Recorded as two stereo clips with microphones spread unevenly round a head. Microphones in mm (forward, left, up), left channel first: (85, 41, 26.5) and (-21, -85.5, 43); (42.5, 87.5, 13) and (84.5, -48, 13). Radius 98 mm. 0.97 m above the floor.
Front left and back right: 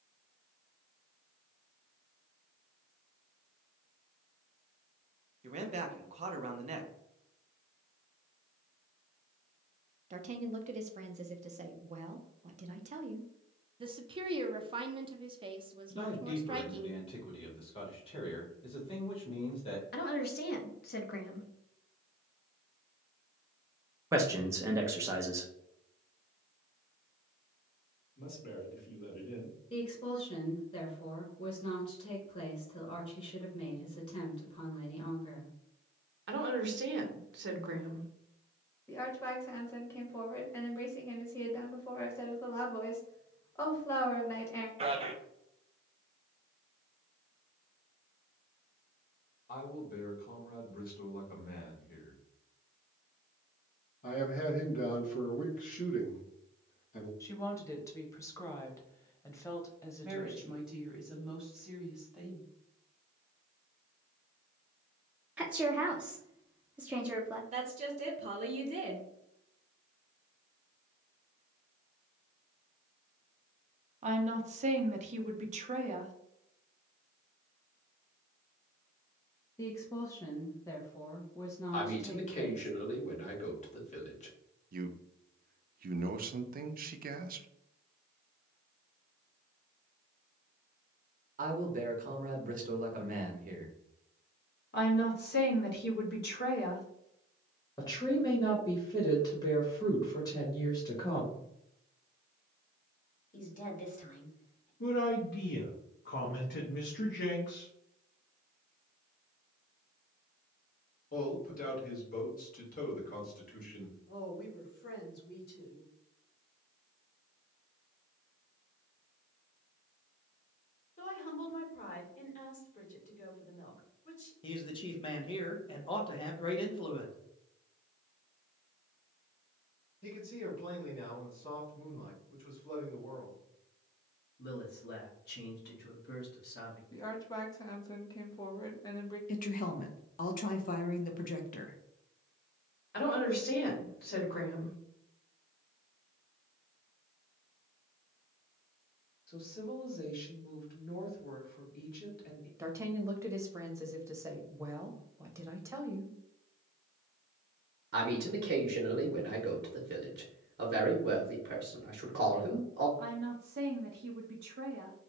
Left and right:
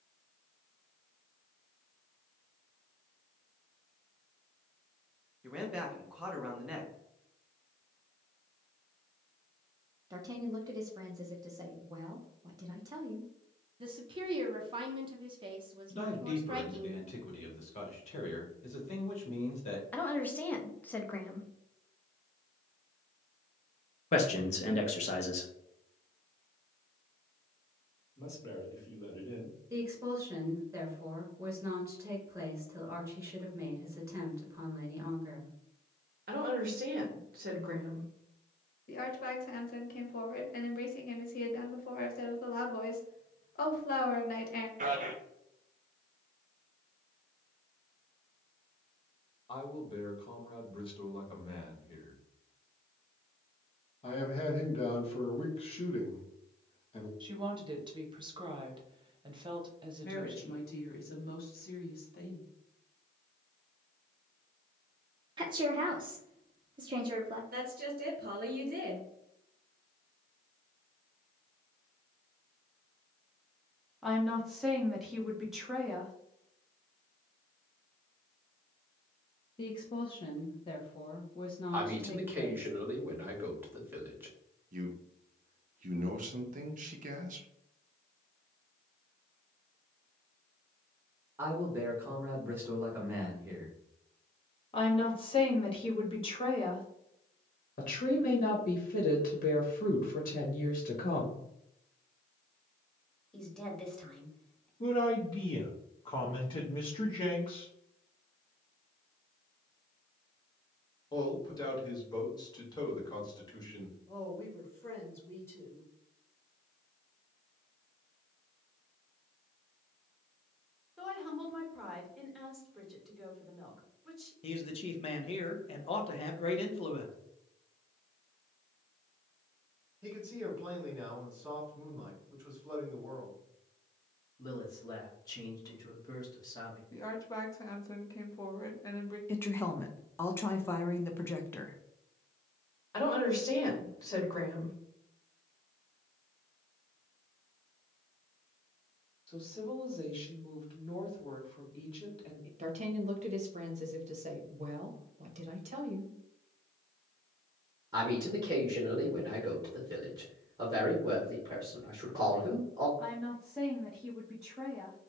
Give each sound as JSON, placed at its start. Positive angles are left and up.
{"t": 5.4, "sound": "a man speaking", "azimuth_deg": -155, "distance_m": 0.6}
{"t": 10.1, "sound": "a woman speaking", "azimuth_deg": -120, "distance_m": 0.6}
{"t": 13.8, "sound": "a woman speaking", "azimuth_deg": -85, "distance_m": 0.5}
{"t": 15.9, "sound": "a man speaking", "azimuth_deg": 95, "distance_m": 1.0}
{"t": 19.9, "sound": "a woman speaking", "azimuth_deg": 30, "distance_m": 0.8}
{"t": 24.1, "sound": "a man speaking", "azimuth_deg": 155, "distance_m": 0.6}
{"t": 28.2, "sound": "a man speaking", "azimuth_deg": 45, "distance_m": 1.5}
{"t": 29.7, "sound": "a woman speaking", "azimuth_deg": 0, "distance_m": 1.8}
{"t": 36.3, "sound": "a woman speaking", "azimuth_deg": -115, "distance_m": 0.8}
{"t": 38.9, "sound": "a woman speaking", "azimuth_deg": 120, "distance_m": 0.9}
{"t": 44.8, "sound": "a man speaking", "azimuth_deg": -80, "distance_m": 0.9}
{"t": 49.5, "sound": "a man speaking", "azimuth_deg": 60, "distance_m": 1.3}
{"t": 54.0, "sound": "a man speaking", "azimuth_deg": 70, "distance_m": 1.4}
{"t": 57.2, "sound": "a woman speaking", "azimuth_deg": -20, "distance_m": 1.1}
{"t": 60.0, "sound": "a woman speaking", "azimuth_deg": 140, "distance_m": 1.0}
{"t": 65.4, "sound": "a woman speaking", "azimuth_deg": -45, "distance_m": 0.6}
{"t": 67.5, "sound": "a woman speaking", "azimuth_deg": -90, "distance_m": 0.7}
{"t": 74.0, "sound": "a woman speaking", "azimuth_deg": -160, "distance_m": 0.7}
{"t": 79.6, "sound": "a woman speaking", "azimuth_deg": 100, "distance_m": 0.6}
{"t": 81.7, "sound": "a man speaking", "azimuth_deg": 5, "distance_m": 1.3}
{"t": 84.7, "sound": "a man speaking", "azimuth_deg": -100, "distance_m": 0.6}
{"t": 91.4, "sound": "a man speaking", "azimuth_deg": -145, "distance_m": 0.9}
{"t": 94.7, "sound": "a woman speaking", "azimuth_deg": 55, "distance_m": 1.4}
{"t": 97.8, "sound": "a woman speaking", "azimuth_deg": 110, "distance_m": 0.9}
{"t": 103.3, "sound": "a woman speaking", "azimuth_deg": 20, "distance_m": 1.7}
{"t": 104.8, "sound": "a man speaking", "azimuth_deg": 50, "distance_m": 0.8}
{"t": 111.1, "sound": "a man speaking", "azimuth_deg": 50, "distance_m": 1.5}
{"t": 114.1, "sound": "a woman speaking", "azimuth_deg": 40, "distance_m": 1.6}
{"t": 121.0, "sound": "a woman speaking", "azimuth_deg": 20, "distance_m": 1.6}
{"t": 124.4, "sound": "a man speaking", "azimuth_deg": 85, "distance_m": 0.7}
{"t": 130.0, "sound": "a man speaking", "azimuth_deg": 0, "distance_m": 1.7}
{"t": 134.4, "sound": "a man speaking", "azimuth_deg": 45, "distance_m": 1.2}
{"t": 136.9, "sound": "a woman speaking", "azimuth_deg": 70, "distance_m": 0.7}
{"t": 139.3, "sound": "a woman speaking", "azimuth_deg": 35, "distance_m": 0.5}
{"t": 142.9, "sound": "a woman speaking", "azimuth_deg": 45, "distance_m": 1.7}
{"t": 149.3, "sound": "a woman speaking", "azimuth_deg": 60, "distance_m": 1.6}
{"t": 152.6, "sound": "a woman speaking", "azimuth_deg": -55, "distance_m": 0.8}
{"t": 157.9, "sound": "a man speaking", "azimuth_deg": -130, "distance_m": 1.0}
{"t": 163.0, "sound": "a woman speaking", "azimuth_deg": -160, "distance_m": 0.5}